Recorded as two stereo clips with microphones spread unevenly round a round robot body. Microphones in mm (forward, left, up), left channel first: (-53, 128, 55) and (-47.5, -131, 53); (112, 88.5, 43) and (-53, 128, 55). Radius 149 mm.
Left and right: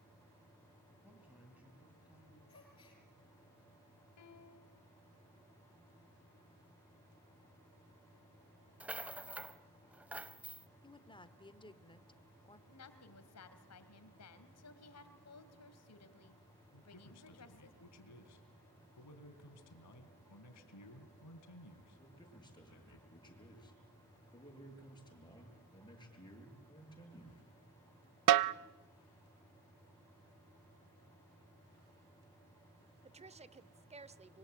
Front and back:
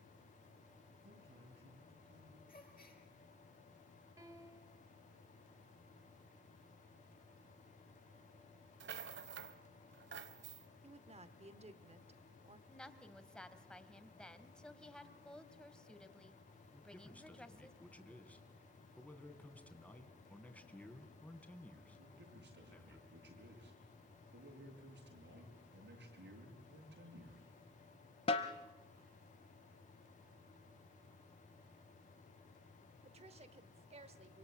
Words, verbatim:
He would not be indignant, or nothing would satisfy him then till he had clothed her suitably, bringing her dresses. Which it is, but whether it comes tonight, or next year, or in ten years. The difference doesn't make which it is, but whether it comes tonight, or next year, or in ten years. Patricia could scarcely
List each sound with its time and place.
1.0 s a man speaking: 175° right, 3.5 m
2.5 s a gasp: 20° left, 6.5 m
4.2 s a piano: 95° left, 2 m
8.8 s a rattle: 175° right, 1.1 m
10.8 s a woman speaking: 150° left, 1.5 m
12.7 s a woman speaking: 70° left, 2.5 m
16.7 s a man speaking: 70° left, 3 m
22.0 s a man speaking: 165° left, 8 m
28.3 s a snare drum: 80° right, 0.5 m
33.0 s a woman speaking: 145° right, 1.2 m